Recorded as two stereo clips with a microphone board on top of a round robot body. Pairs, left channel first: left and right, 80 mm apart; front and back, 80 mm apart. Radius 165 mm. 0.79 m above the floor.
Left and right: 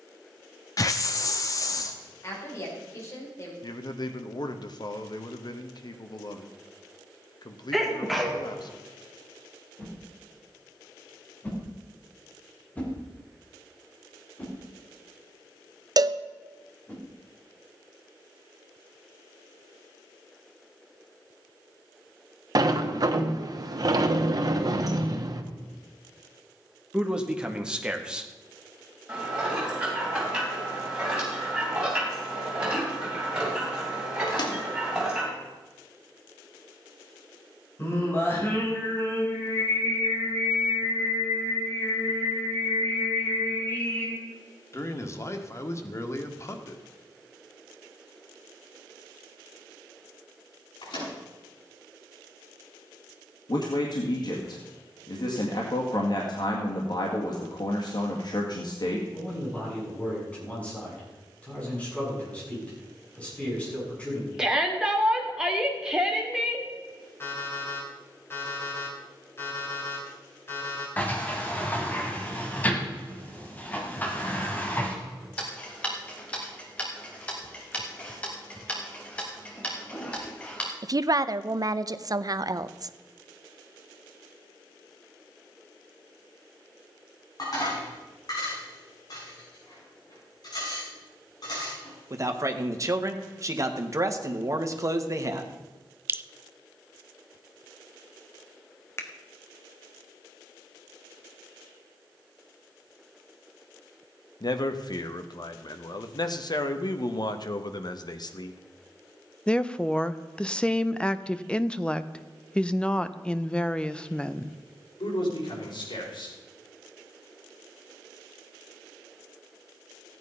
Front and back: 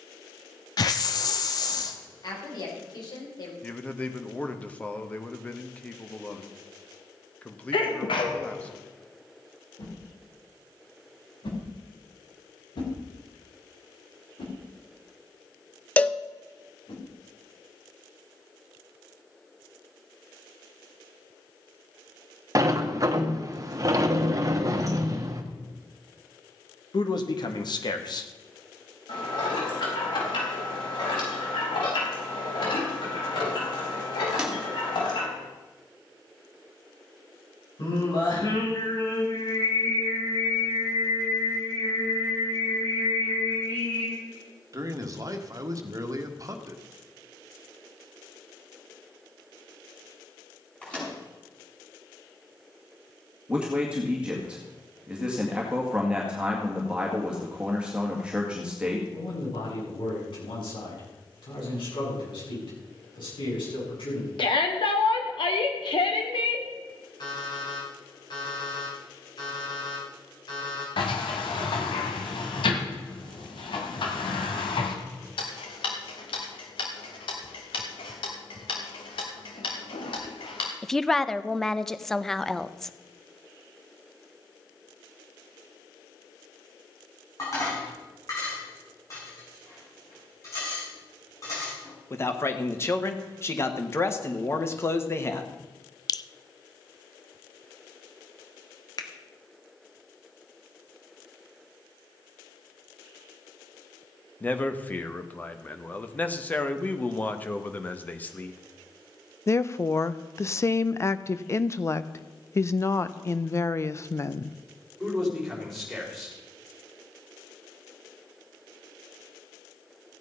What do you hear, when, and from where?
0.8 s a hiss: 40° left, 0.7 m
2.2 s a woman speaking: 35° left, 4 m
3.6 s a man speaking: 70° left, 1.5 m
7.7 s a sneeze: straight ahead, 1.8 m
9.8 s a whoosh: 15° left, 3 m
16.0 s a cowbell: 70° right, 0.8 m
22.6 s a sliding door: 130° right, 1.1 m
26.9 s a man speaking: 15° right, 1.8 m
29.1 s dishes clattering: 15° right, 4 m
34.3 s a microwave: 100° left, 3 m
37.8 s singing: 30° left, 4.5 m
44.7 s a man speaking: 140° left, 1.6 m
50.8 s a microwave: 80° left, 7 m
53.5 s a man speaking: 105° left, 2 m
59.1 s a man speaking: 15° left, 7.5 m
64.4 s a shout: 10° right, 2.5 m
67.2 s an alarm clock: 30° left, 4.5 m
71.0 s a sliding door: 20° left, 1.4 m
75.4 s ticking: 15° left, 0.8 m
80.8 s a woman speaking: 85° right, 0.8 m
87.4 s dishes clattering: 50° left, 5.5 m
92.1 s a man speaking: 50° right, 1.6 m
96.1 s dripping: 35° right, 0.5 m
99.0 s a finger snap: 30° left, 1.4 m
104.4 s a man speaking: 70° left, 1.2 m
109.5 s a woman speaking: 20° left, 0.7 m
115.0 s a man speaking: 90° left, 4.5 m